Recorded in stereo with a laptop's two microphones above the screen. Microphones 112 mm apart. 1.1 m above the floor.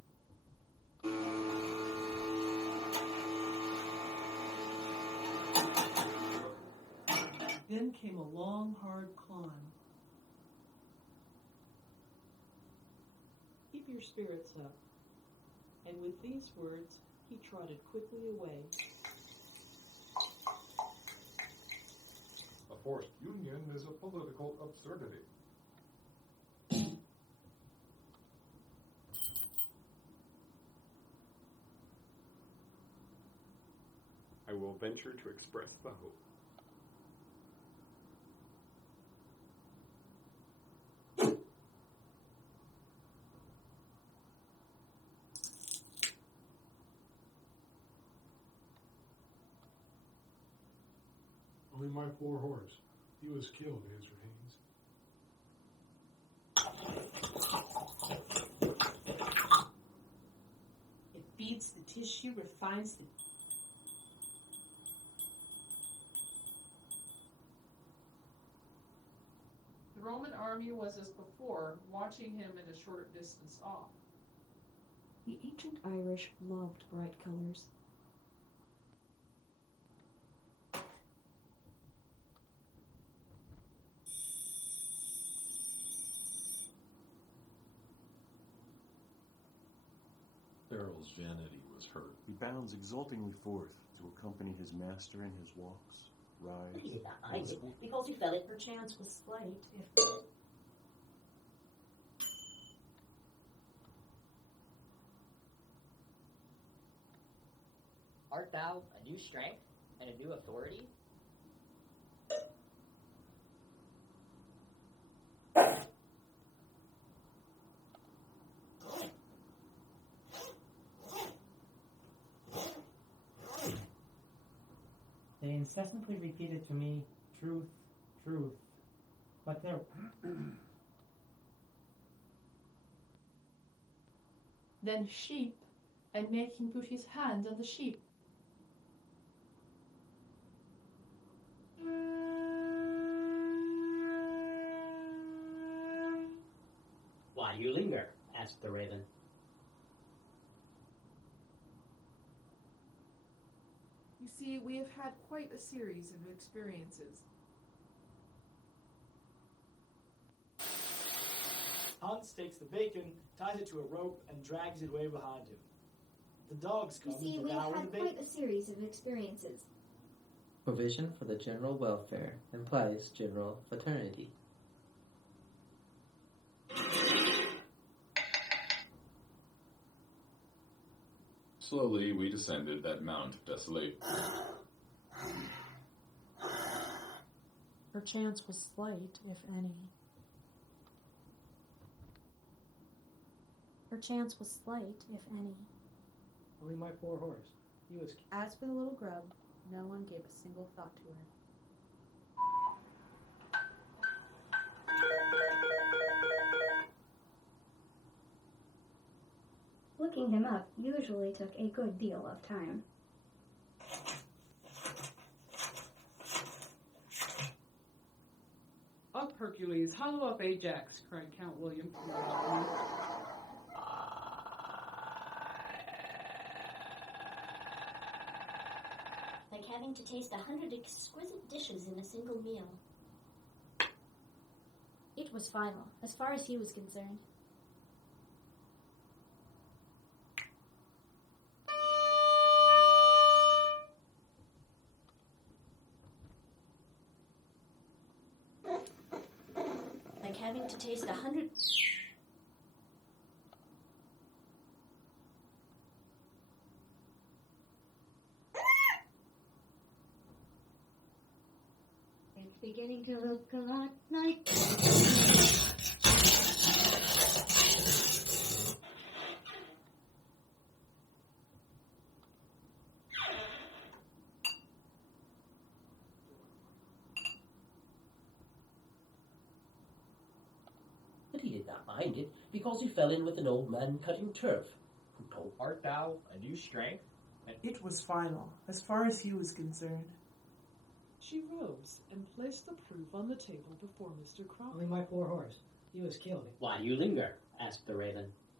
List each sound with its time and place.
1.0 s a blender: 60° right (ahead or behind), 1.4 m
7.7 s a woman speaking: 70° right (ahead or behind), 0.8 m
13.7 s a woman speaking: 70° right (ahead or behind), 0.7 m
18.7 s dripping: 35° left (ahead or behind), 1.5 m
22.7 s a man speaking: 40° right (ahead or behind), 1.0 m
26.7 s a snare drum: 55° right (ahead or behind), 1.5 m
29.1 s keys jangling: 40° left (ahead or behind), 0.9 m
34.5 s a man speaking: 15° left (ahead or behind), 0.7 m
41.2 s a whoosh: 65° right (ahead or behind), 1.2 m
45.4 s scissors: 80° left, 0.9 m
51.7 s a man speaking: 50° left (ahead or behind), 2 m
56.6 s chewing: 65° left (ahead or behind), 1.0 m
61.1 s a woman speaking: 65° left (ahead or behind), 1.4 m
63.2 s a bell: 20° left (ahead or behind), 0.6 m
70.0 s a woman speaking: 25° right (ahead or behind), 1.5 m
75.3 s a woman speaking: 60° left (ahead or behind), 0.6 m
80.7 s a crack: 55° right (ahead or behind), 1.4 m
84.1 s a bell: 40° left (ahead or behind), 1.0 m
90.7 s a man speaking: 50° left (ahead or behind), 0.6 m
92.3 s a man speaking: 30° left (ahead or behind), 0.5 m
96.7 s a man speaking: 60° left (ahead or behind), 1.9 m
98.5 s a woman speaking: 70° left (ahead or behind), 1.7 m
100.0 s a cowbell: 15° left (ahead or behind), 1.0 m
102.2 s a microwave: 60° left (ahead or behind), 1.8 m
108.3 s a man speaking: 45° right (ahead or behind), 0.8 m
112.3 s a cowbell: 20° left (ahead or behind), 0.8 m
115.5 s a whoosh: 20° right (ahead or behind), 0.7 m
118.8 s a zipper: 65° left (ahead or behind), 1.7 m
125.4 s a man speaking: 65° right (ahead or behind), 0.8 m
129.9 s throat clearing: 25° right (ahead or behind), 0.7 m
134.8 s a woman speaking: 60° left (ahead or behind), 1.0 m
141.8 s a flute: 70° left (ahead or behind), 1.6 m
147.3 s a man speaking: 60° left (ahead or behind), 1.9 m
154.2 s a woman speaking: 20° left (ahead or behind), 0.6 m
160.6 s a hiss: 45° left (ahead or behind), 1.1 m
162.0 s a man speaking: 5° right (ahead or behind), 1.0 m
167.0 s a woman speaking: 45° right (ahead or behind), 0.7 m
170.7 s a man speaking: 55° right (ahead or behind), 0.8 m
176.7 s dishes clattering: 80° left, 1.7 m
178.2 s tapping: 10° right (ahead or behind), 1.0 m
181.6 s a man speaking: 45° left (ahead or behind), 0.8 m
184.0 s a gasp: 35° right (ahead or behind), 0.9 m
187.9 s a woman speaking: 40° left (ahead or behind), 0.5 m
193.9 s a woman speaking: 35° right (ahead or behind), 0.6 m
196.6 s a man speaking: 25° left (ahead or behind), 0.6 m
198.3 s a woman speaking: 30° right (ahead or behind), 0.5 m
202.4 s an alarm: 70° left (ahead or behind), 1.5 m
204.9 s a phone ringing: 40° right (ahead or behind), 1.8 m
210.0 s a woman speaking: 40° left (ahead or behind), 1.1 m
213.8 s scissors: 70° left (ahead or behind), 1.1 m
219.1 s a woman speaking: 15° left (ahead or behind), 0.7 m
221.9 s laughter: 35° left (ahead or behind), 0.7 m
223.7 s a rattle: 20° right (ahead or behind), 1.4 m
229.5 s a woman speaking: 65° left (ahead or behind), 1.7 m
233.8 s tapping: 25° left (ahead or behind), 0.6 m
235.2 s a woman speaking: 40° left (ahead or behind), 0.5 m
240.4 s a finger snap: 15° right (ahead or behind), 0.7 m
241.7 s a violin: 40° right (ahead or behind), 0.6 m
248.6 s a cat meowing: 5° right (ahead or behind), 0.6 m
250.2 s a woman speaking: 5° left (ahead or behind), 0.9 m
251.6 s a bird: 55° left (ahead or behind), 1.2 m
258.5 s a baby crying: 25° right (ahead or behind), 0.9 m
262.4 s singing: 25° left (ahead or behind), 0.9 m
264.5 s tearing paper: 60° left (ahead or behind), 2.0 m
268.8 s a squeak: 65° left (ahead or behind), 2 m
274.4 s a clink: 75° right (ahead or behind), 1.1 m
281.3 s a man speaking: 55° right (ahead or behind), 0.9 m
285.6 s a man speaking: 65° left (ahead or behind), 1.9 m
287.6 s a woman speaking: 25° left (ahead or behind), 1.1 m
291.2 s a woman speaking: 70° right (ahead or behind), 0.6 m
294.7 s a man speaking: 65° left (ahead or behind), 1.7 m
296.6 s a man speaking: 55° left (ahead or behind), 1.5 m